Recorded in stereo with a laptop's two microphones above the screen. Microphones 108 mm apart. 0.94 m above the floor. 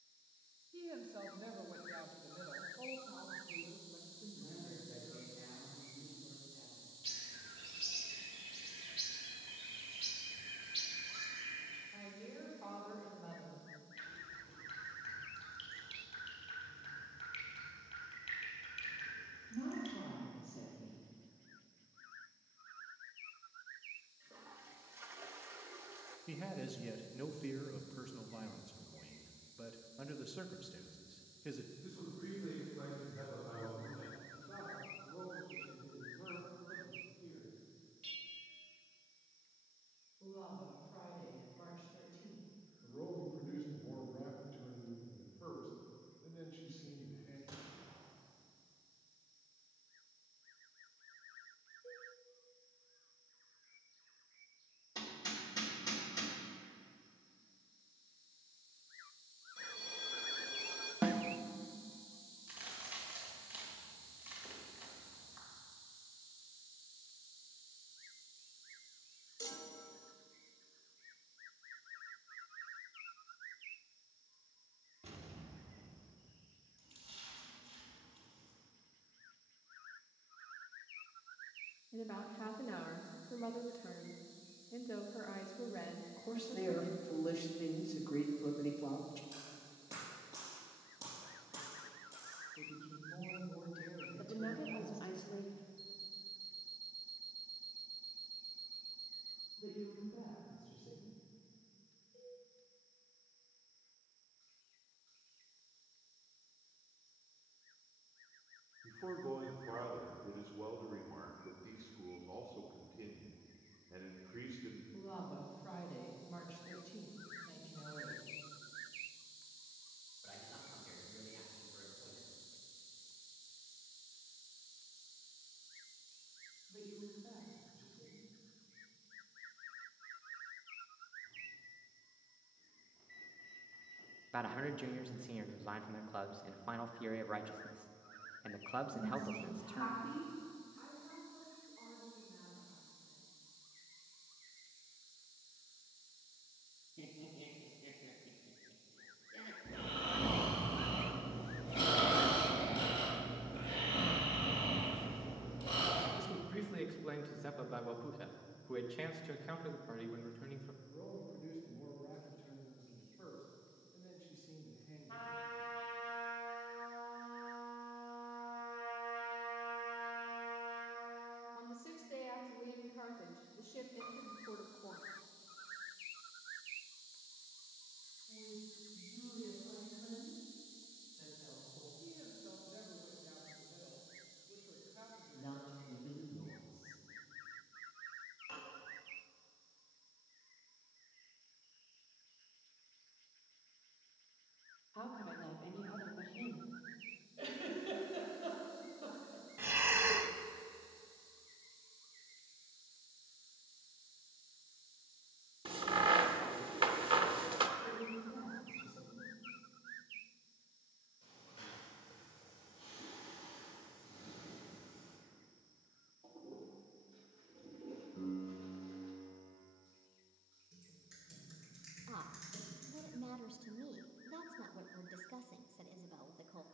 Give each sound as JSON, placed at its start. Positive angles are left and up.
{"t": 0.7, "sound": "a woman speaking", "side_deg": -45, "distance_m": 0.9}
{"t": 2.8, "sound": "a woman speaking", "side_deg": -20, "distance_m": 1.8}
{"t": 4.3, "sound": "a man speaking", "side_deg": -10, "distance_m": 4.0}
{"t": 7.0, "sound": "a bird", "side_deg": -65, "distance_m": 1.5}
{"t": 11.9, "sound": "a woman speaking", "side_deg": 15, "distance_m": 3.0}
{"t": 14.0, "sound": "dripping", "side_deg": 75, "distance_m": 3.0}
{"t": 19.5, "sound": "a woman speaking", "side_deg": 65, "distance_m": 2.0}
{"t": 24.2, "sound": "a toilet flushing", "side_deg": -25, "distance_m": 0.5}
{"t": 26.3, "sound": "a man speaking", "side_deg": 0, "distance_m": 0.5}
{"t": 31.8, "sound": "a man speaking", "side_deg": 25, "distance_m": 4.0}
{"t": 34.3, "sound": "a man speaking", "side_deg": 50, "distance_m": 2.5}
{"t": 38.0, "sound": "a bell", "side_deg": -65, "distance_m": 0.7}
{"t": 40.2, "sound": "a woman speaking", "side_deg": 30, "distance_m": 3.5}
{"t": 42.8, "sound": "a man speaking", "side_deg": 25, "distance_m": 2.5}
{"t": 47.5, "sound": "a gunshot", "side_deg": -45, "distance_m": 1.5}
{"t": 51.8, "sound": "a cowbell", "side_deg": 75, "distance_m": 2.5}
{"t": 55.0, "sound": "hammering", "side_deg": 35, "distance_m": 1.3}
{"t": 59.6, "sound": "a bell", "side_deg": -45, "distance_m": 0.9}
{"t": 61.0, "sound": "a snare drum", "side_deg": -15, "distance_m": 0.6}
{"t": 62.5, "sound": "a crack", "side_deg": -15, "distance_m": 1.9}
{"t": 69.4, "sound": "a chime", "side_deg": 35, "distance_m": 0.7}
{"t": 75.0, "sound": "an explosion", "side_deg": -80, "distance_m": 1.0}
{"t": 76.8, "sound": "a splash", "side_deg": -85, "distance_m": 2.5}
{"t": 81.9, "sound": "a woman speaking", "side_deg": 30, "distance_m": 0.8}
{"t": 85.8, "sound": "a man speaking", "side_deg": 35, "distance_m": 1.2}
{"t": 89.3, "sound": "a dropped coin", "side_deg": -30, "distance_m": 4.0}
{"t": 92.6, "sound": "a woman speaking", "side_deg": -10, "distance_m": 1.5}
{"t": 94.2, "sound": "a woman speaking", "side_deg": 45, "distance_m": 0.7}
{"t": 95.8, "sound": "an alarm clock", "side_deg": 30, "distance_m": 2.5}
{"t": 99.6, "sound": "a woman speaking", "side_deg": 75, "distance_m": 3.5}
{"t": 102.1, "sound": "a cowbell", "side_deg": 80, "distance_m": 3.5}
{"t": 108.8, "sound": "a man speaking", "side_deg": -30, "distance_m": 0.9}
{"t": 114.9, "sound": "a woman speaking", "side_deg": 25, "distance_m": 1.6}
{"t": 120.2, "sound": "a man speaking", "side_deg": 0, "distance_m": 3.5}
{"t": 126.7, "sound": "a woman speaking", "side_deg": -10, "distance_m": 4.0}
{"t": 131.2, "sound": "a microwave", "side_deg": 5, "distance_m": 3.5}
{"t": 134.3, "sound": "a man speaking", "side_deg": -10, "distance_m": 0.5}
{"t": 138.9, "sound": "a woman speaking", "side_deg": 55, "distance_m": 2.5}
{"t": 140.8, "sound": "a woman speaking", "side_deg": 0, "distance_m": 3.0}
{"t": 147.0, "sound": "laughter", "side_deg": 65, "distance_m": 1.9}
{"t": 149.7, "sound": "snoring", "side_deg": 50, "distance_m": 2.5}
{"t": 156.1, "sound": "a man speaking", "side_deg": 5, "distance_m": 0.8}
{"t": 160.8, "sound": "a man speaking", "side_deg": 30, "distance_m": 2.0}
{"t": 165.1, "sound": "a trumpet", "side_deg": 65, "distance_m": 1.9}
{"t": 171.6, "sound": "a woman speaking", "side_deg": 65, "distance_m": 0.8}
{"t": 174.0, "sound": "a piano", "side_deg": -40, "distance_m": 1.8}
{"t": 178.3, "sound": "a woman speaking", "side_deg": 20, "distance_m": 4.0}
{"t": 182.0, "sound": "a woman speaking", "side_deg": -50, "distance_m": 2.0}
{"t": 185.3, "sound": "a woman speaking", "side_deg": 65, "distance_m": 0.9}
{"t": 188.5, "sound": "dishes clattering", "side_deg": 50, "distance_m": 3.5}
{"t": 194.9, "sound": "a woman speaking", "side_deg": 55, "distance_m": 1.1}
{"t": 197.4, "sound": "a giggle", "side_deg": -80, "distance_m": 1.7}
{"t": 199.6, "sound": "breathing", "side_deg": -25, "distance_m": 0.7}
{"t": 205.7, "sound": "a crack", "side_deg": -55, "distance_m": 0.6}
{"t": 207.8, "sound": "a woman speaking", "side_deg": 80, "distance_m": 3.5}
{"t": 211.2, "sound": "breathing", "side_deg": 75, "distance_m": 4.0}
{"t": 216.2, "sound": "a toilet flushing", "side_deg": -65, "distance_m": 1.3}
{"t": 218.1, "sound": "a piano", "side_deg": 75, "distance_m": 3.5}
{"t": 220.7, "sound": "typing on a keyboard", "side_deg": -5, "distance_m": 2.5}
{"t": 222.1, "sound": "a woman speaking", "side_deg": -65, "distance_m": 0.5}